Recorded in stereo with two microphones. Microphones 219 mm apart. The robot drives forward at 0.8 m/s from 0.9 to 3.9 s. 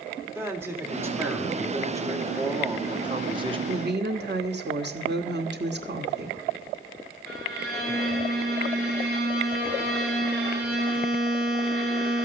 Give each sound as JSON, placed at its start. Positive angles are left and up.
{"t": 0.3, "sound": "a man speaking", "side_deg": -10, "distance_m": 3.5}
{"t": 3.7, "sound": "a woman speaking", "side_deg": -45, "distance_m": 2.0}
{"t": 7.3, "sound": "a violin", "side_deg": -45, "distance_m": 7.0}